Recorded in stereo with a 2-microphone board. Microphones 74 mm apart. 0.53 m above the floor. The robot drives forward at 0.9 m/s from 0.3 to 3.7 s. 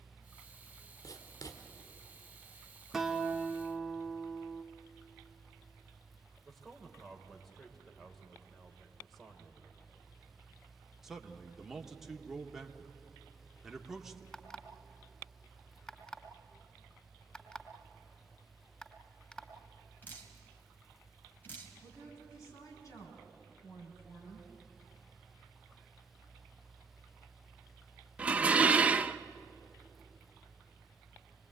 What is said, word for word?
Raskolnikov went straight to the house on the canal bank with Sonia. Suddenly, the multitude rolled backward and approached them. We'll go to the side jump, warned Foreman.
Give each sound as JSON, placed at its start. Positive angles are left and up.
{"t": 1.0, "sound": "writing", "side_deg": 50, "distance_m": 1.9}
{"t": 2.9, "sound": "a guitar", "side_deg": -5, "distance_m": 1.1}
{"t": 6.5, "sound": "a man speaking", "side_deg": 5, "distance_m": 2.5}
{"t": 11.0, "sound": "a man speaking", "side_deg": -5, "distance_m": 1.4}
{"t": 14.3, "sound": "an alarm clock", "side_deg": 10, "distance_m": 2.0}
{"t": 20.0, "sound": "dripping", "side_deg": 25, "distance_m": 3.0}
{"t": 21.8, "sound": "a woman speaking", "side_deg": 45, "distance_m": 6.0}
{"t": 28.2, "sound": "dishes clattering", "side_deg": -15, "distance_m": 0.5}